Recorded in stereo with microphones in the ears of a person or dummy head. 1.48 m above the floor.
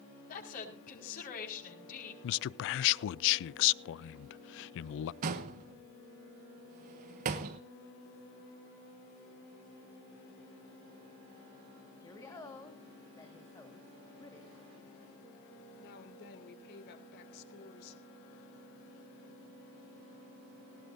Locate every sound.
0.3 s a woman speaking: 45° left (ahead or behind), 5.5 m
2.2 s a man speaking: 65° left (ahead or behind), 0.5 m
5.2 s a door slam: 40° right (ahead or behind), 0.8 m
12.0 s a woman speaking: 15° left (ahead or behind), 1.8 m
15.8 s a woman speaking: 55° left (ahead or behind), 2.5 m